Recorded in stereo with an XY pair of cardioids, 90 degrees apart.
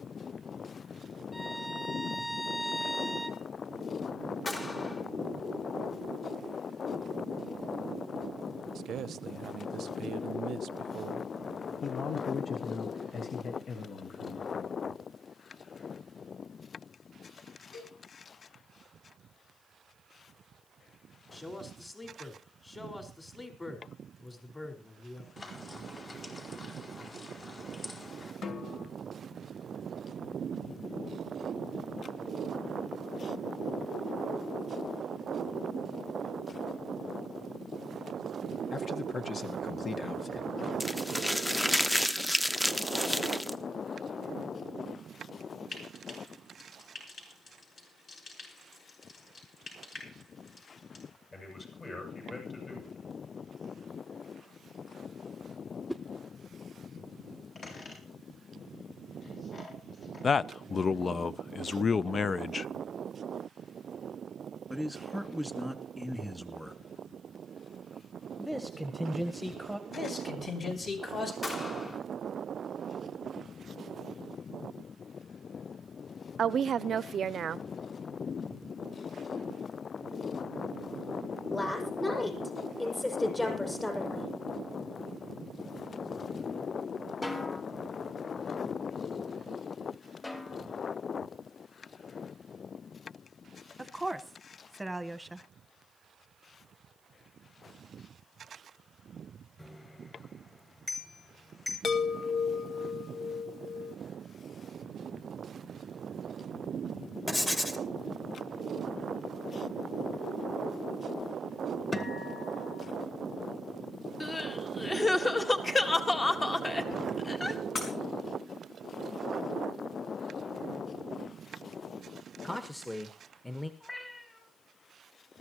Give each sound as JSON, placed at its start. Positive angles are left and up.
{"t": 1.3, "sound": "a violin", "azimuth_deg": 15, "distance_m": 1.8}
{"t": 4.5, "sound": "a gunshot", "azimuth_deg": 35, "distance_m": 4.0}
{"t": 8.8, "sound": "a man speaking", "azimuth_deg": -70, "distance_m": 0.7}
{"t": 11.8, "sound": "a man speaking", "azimuth_deg": 55, "distance_m": 1.5}
{"t": 17.7, "sound": "a cowbell", "azimuth_deg": 55, "distance_m": 8.0}
{"t": 21.3, "sound": "a man speaking", "azimuth_deg": 25, "distance_m": 5.5}
{"t": 25.4, "sound": "frying", "azimuth_deg": 45, "distance_m": 4.5}
{"t": 28.4, "sound": "a snare drum", "azimuth_deg": 55, "distance_m": 1.3}
{"t": 38.7, "sound": "a man speaking", "azimuth_deg": 45, "distance_m": 1.7}
{"t": 40.8, "sound": "crumpling", "azimuth_deg": 15, "distance_m": 0.9}
{"t": 45.7, "sound": "frying", "azimuth_deg": 60, "distance_m": 6.0}
{"t": 51.3, "sound": "a man speaking", "azimuth_deg": 40, "distance_m": 8.5}
{"t": 55.9, "sound": "a whoosh", "azimuth_deg": 10, "distance_m": 1.2}
{"t": 57.5, "sound": "a squeak", "azimuth_deg": 55, "distance_m": 8.5}
{"t": 60.2, "sound": "a man speaking", "azimuth_deg": 45, "distance_m": 0.6}
{"t": 64.7, "sound": "a man speaking", "azimuth_deg": 10, "distance_m": 2.5}
{"t": 68.4, "sound": "a man speaking", "azimuth_deg": 5, "distance_m": 1.4}
{"t": 69.9, "sound": "a man speaking", "azimuth_deg": 50, "distance_m": 9.0}
{"t": 71.4, "sound": "a gunshot", "azimuth_deg": 45, "distance_m": 5.5}
{"t": 76.4, "sound": "a woman speaking", "azimuth_deg": -55, "distance_m": 0.6}
{"t": 81.5, "sound": "a woman speaking", "azimuth_deg": 20, "distance_m": 7.0}
{"t": 87.2, "sound": "a snare drum", "azimuth_deg": 20, "distance_m": 3.5}
{"t": 90.2, "sound": "a snare drum", "azimuth_deg": 30, "distance_m": 4.5}
{"t": 93.8, "sound": "a woman speaking", "azimuth_deg": -5, "distance_m": 1.3}
{"t": 99.6, "sound": "a bicycle bell", "azimuth_deg": 25, "distance_m": 6.5}
{"t": 101.8, "sound": "a chime", "azimuth_deg": 65, "distance_m": 1.3}
{"t": 107.3, "sound": "writing", "azimuth_deg": 20, "distance_m": 1.9}
{"t": 111.9, "sound": "a guitar", "azimuth_deg": 20, "distance_m": 1.4}
{"t": 114.2, "sound": "crying", "azimuth_deg": 30, "distance_m": 1.8}
{"t": 117.8, "sound": "breaking glass", "azimuth_deg": 65, "distance_m": 5.0}
{"t": 122.4, "sound": "a man speaking", "azimuth_deg": 20, "distance_m": 1.5}
{"t": 123.8, "sound": "a cat meowing", "azimuth_deg": 30, "distance_m": 6.5}